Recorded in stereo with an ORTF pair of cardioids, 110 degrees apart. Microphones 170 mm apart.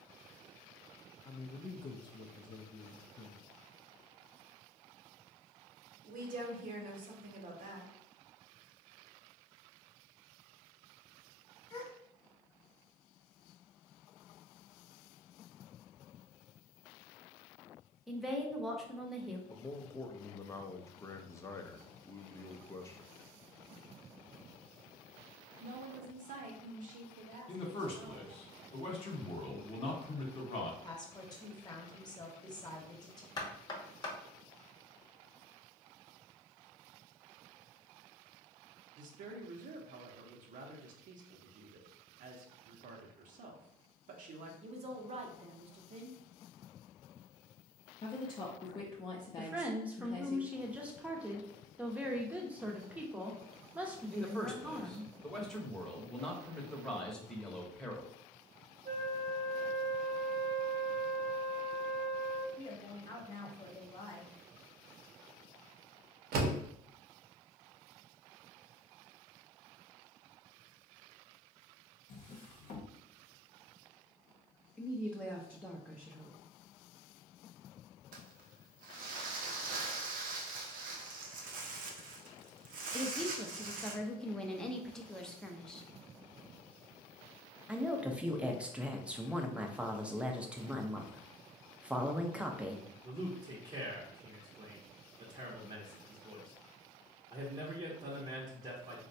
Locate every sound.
1.2 s a man speaking: 30° left, 0.5 m
6.0 s a woman speaking: 65° right, 1.0 m
11.7 s a gasp: 25° left, 1.3 m
18.1 s a woman speaking: straight ahead, 0.8 m
19.5 s a man speaking: 20° left, 0.5 m
25.6 s a woman speaking: 55° right, 0.9 m
27.5 s a man speaking: 35° left, 1.1 m
30.8 s a woman speaking: 25° left, 1.1 m
33.4 s knocking: 25° left, 1.0 m
39.0 s a woman speaking: 60° right, 0.7 m
44.6 s a woman speaking: 40° right, 0.7 m
48.0 s a woman speaking: 30° left, 0.6 m
49.4 s a woman speaking: 10° right, 0.8 m
54.1 s a man speaking: 5° left, 0.9 m
58.9 s a flute: 55° right, 1.0 m
62.5 s a woman speaking: 30° left, 1.1 m
66.3 s a door slam: 70° right, 0.8 m
72.1 s a drawer: 55° left, 0.9 m
74.8 s a woman speaking: 5° left, 0.6 m
78.1 s crumpling: 60° right, 0.6 m
82.9 s a woman speaking: 5° left, 0.6 m
87.7 s a woman speaking: 10° right, 0.6 m
93.0 s a man speaking: 25° right, 0.8 m